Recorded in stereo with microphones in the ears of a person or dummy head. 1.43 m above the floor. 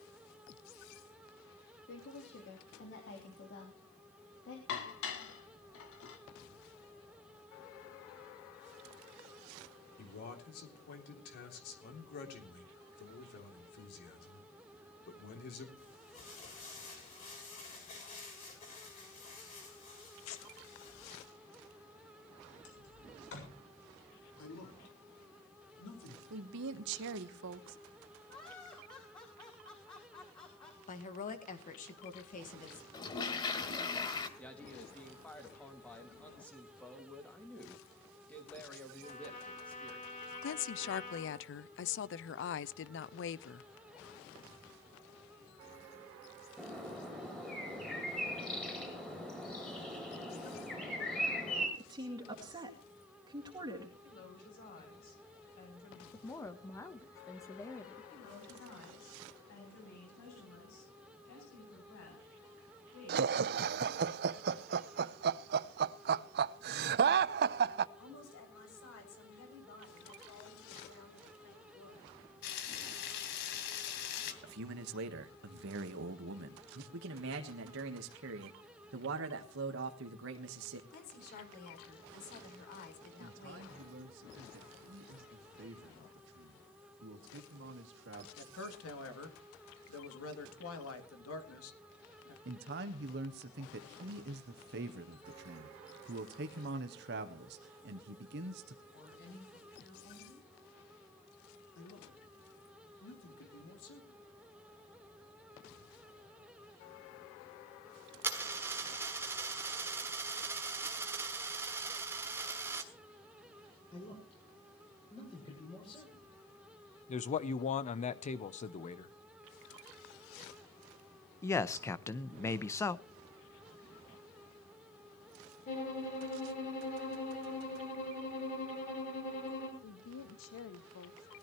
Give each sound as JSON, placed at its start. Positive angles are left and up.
{"t": 1.9, "sound": "a woman speaking", "side_deg": 65, "distance_m": 3.5}
{"t": 4.7, "sound": "dishes clattering", "side_deg": 75, "distance_m": 2.0}
{"t": 10.0, "sound": "a man speaking", "side_deg": 55, "distance_m": 3.5}
{"t": 15.8, "sound": "crumpling", "side_deg": 45, "distance_m": 7.5}
{"t": 20.2, "sound": "tearing paper", "side_deg": 80, "distance_m": 1.4}
{"t": 22.5, "sound": "a sliding door", "side_deg": 70, "distance_m": 7.0}
{"t": 24.4, "sound": "a man speaking", "side_deg": 80, "distance_m": 5.0}
{"t": 26.3, "sound": "a woman speaking", "side_deg": -80, "distance_m": 1.2}
{"t": 28.3, "sound": "laughter", "side_deg": 20, "distance_m": 3.0}
{"t": 30.9, "sound": "a woman speaking", "side_deg": 40, "distance_m": 1.9}
{"t": 32.9, "sound": "a toilet flushing", "side_deg": 25, "distance_m": 1.8}
{"t": 34.4, "sound": "a man speaking", "side_deg": 5, "distance_m": 2.5}
{"t": 39.0, "sound": "a trumpet", "side_deg": 40, "distance_m": 4.5}
{"t": 40.4, "sound": "a woman speaking", "side_deg": 55, "distance_m": 0.5}
{"t": 46.6, "sound": "a bird", "side_deg": 5, "distance_m": 5.5}
{"t": 51.8, "sound": "a woman speaking", "side_deg": -25, "distance_m": 2.5}
{"t": 54.0, "sound": "a woman speaking", "side_deg": 55, "distance_m": 7.5}
{"t": 56.1, "sound": "a woman speaking", "side_deg": 15, "distance_m": 1.2}
{"t": 58.1, "sound": "a woman speaking", "side_deg": 85, "distance_m": 8.5}
{"t": 63.1, "sound": "laughter", "side_deg": -60, "distance_m": 0.8}
{"t": 68.0, "sound": "a woman speaking", "side_deg": 85, "distance_m": 7.0}
{"t": 72.4, "sound": "frying", "side_deg": 60, "distance_m": 2.5}
{"t": 74.4, "sound": "a man speaking", "side_deg": -70, "distance_m": 1.5}
{"t": 76.9, "sound": "a man speaking", "side_deg": -80, "distance_m": 1.5}
{"t": 80.9, "sound": "a woman speaking", "side_deg": 55, "distance_m": 4.0}
{"t": 83.2, "sound": "a man speaking", "side_deg": -75, "distance_m": 2.0}
{"t": 88.4, "sound": "a man speaking", "side_deg": 85, "distance_m": 3.0}
{"t": 92.5, "sound": "a man speaking", "side_deg": -60, "distance_m": 1.0}
{"t": 98.9, "sound": "a woman speaking", "side_deg": 60, "distance_m": 8.5}
{"t": 101.8, "sound": "a man speaking", "side_deg": 80, "distance_m": 3.0}
{"t": 108.2, "sound": "a dropped coin", "side_deg": -15, "distance_m": 1.4}
{"t": 113.9, "sound": "a man speaking", "side_deg": 25, "distance_m": 6.5}
{"t": 117.1, "sound": "a man speaking", "side_deg": 35, "distance_m": 0.8}
{"t": 121.4, "sound": "a man speaking", "side_deg": 15, "distance_m": 0.8}
{"t": 125.7, "sound": "a violin", "side_deg": 40, "distance_m": 5.0}
{"t": 129.8, "sound": "a woman speaking", "side_deg": 80, "distance_m": 0.8}